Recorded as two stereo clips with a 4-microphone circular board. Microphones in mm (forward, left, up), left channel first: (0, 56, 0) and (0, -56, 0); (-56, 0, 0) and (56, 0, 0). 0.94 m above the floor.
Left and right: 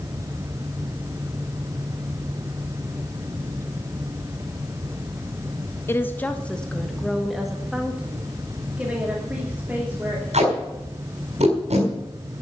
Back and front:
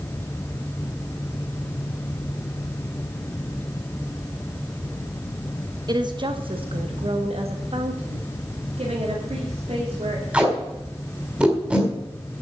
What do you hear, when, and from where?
5.9 s a woman speaking: 30° left, 1.1 m; by 10.2 s 15° right, 3 m
10.3 s tape being pulled: 80° right, 4 m